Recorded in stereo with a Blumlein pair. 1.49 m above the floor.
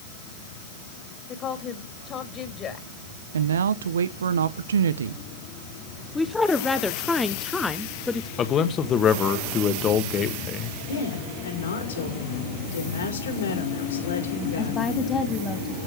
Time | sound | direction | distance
1.3 | a woman speaking | 25° left | 2.5 m
3.3 | a woman speaking | 65° right | 0.7 m
6.2 | a woman speaking | 10° left | 1.1 m
8.4 | a man speaking | 25° left | 1.7 m
10.9 | a woman speaking | 65° left | 5 m
14.6 | a woman speaking | 20° left | 2.5 m